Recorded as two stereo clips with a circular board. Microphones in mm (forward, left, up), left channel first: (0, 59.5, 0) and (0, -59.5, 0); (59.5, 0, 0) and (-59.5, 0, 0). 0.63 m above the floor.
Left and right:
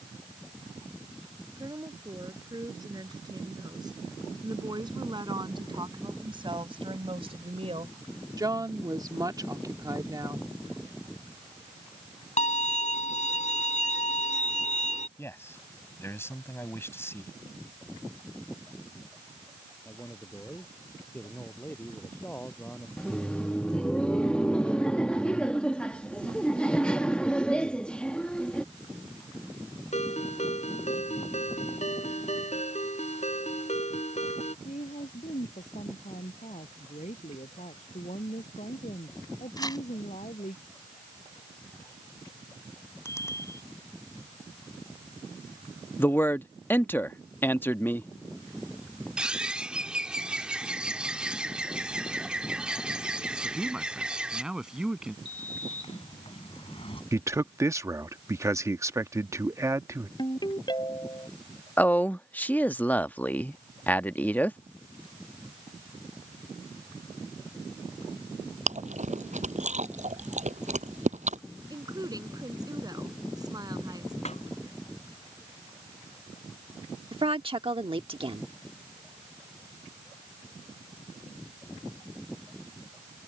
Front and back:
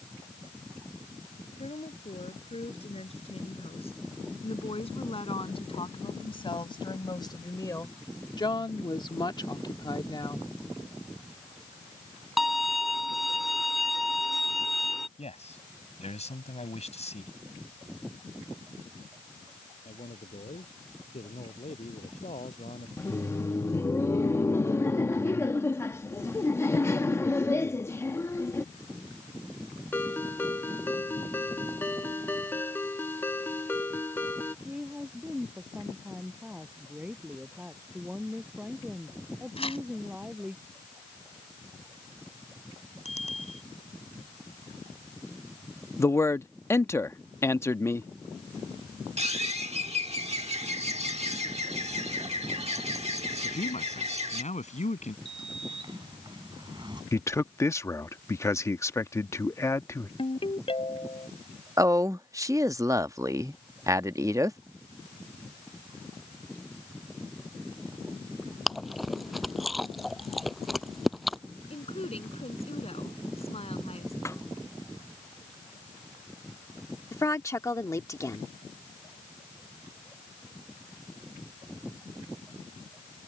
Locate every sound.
1.6 s a woman speaking: 30° right; by 8.0 s 65° right
8.4 s a woman speaking: 40° right
12.4 s a violin: 90° left
15.2 s a man speaking: 20° left
19.9 s a man speaking: 15° left
23.0 s laughter: 20° left
29.9 s a ringtone: 70° left
34.6 s a woman speaking: 100° left
39.6 s tearing paper: 35° left
43.0 s a bicycle bell: 25° left
46.0 s a man speaking: 40° left
49.2 s a bird: 170° right
53.4 s a man speaking: 5° right
55.2 s a sliding door: 130° left
57.1 s a man speaking: 45° right
60.2 s a ringtone: 40° left
61.8 s a woman speaking: 155° left
68.7 s chewing: 90° right
71.7 s a woman speaking: 35° right
74.2 s a snare drum: 65° left
77.1 s a woman speaking: 60° right